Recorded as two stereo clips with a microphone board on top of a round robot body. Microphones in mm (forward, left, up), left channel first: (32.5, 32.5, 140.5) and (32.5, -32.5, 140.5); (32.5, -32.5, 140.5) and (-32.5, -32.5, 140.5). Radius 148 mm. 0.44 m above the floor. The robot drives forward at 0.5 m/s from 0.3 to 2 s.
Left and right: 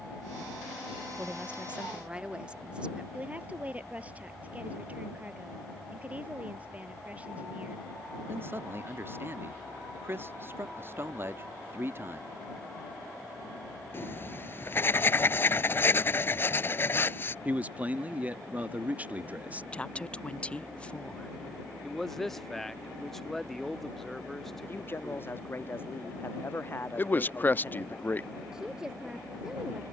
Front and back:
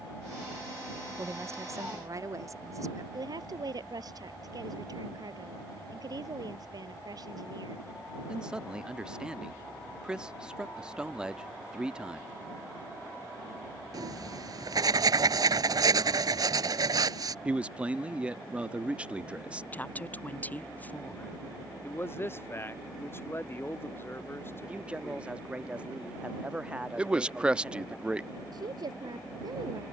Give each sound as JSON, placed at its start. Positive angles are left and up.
{"t": 1.2, "sound": "a woman speaking", "azimuth_deg": -145}
{"t": 3.1, "sound": "a woman speaking", "azimuth_deg": -160}
{"t": 8.3, "sound": "a man speaking", "azimuth_deg": -110}
{"t": 13.9, "sound": "writing", "azimuth_deg": 150}
{"t": 17.4, "sound": "a man speaking", "azimuth_deg": -125}
{"t": 19.7, "sound": "a woman speaking", "azimuth_deg": 35}
{"t": 21.8, "sound": "a man speaking", "azimuth_deg": 5}
{"t": 24.7, "sound": "a man speaking", "azimuth_deg": 115}
{"t": 27.0, "sound": "a man speaking", "azimuth_deg": 115}
{"t": 28.5, "sound": "a woman speaking", "azimuth_deg": -170}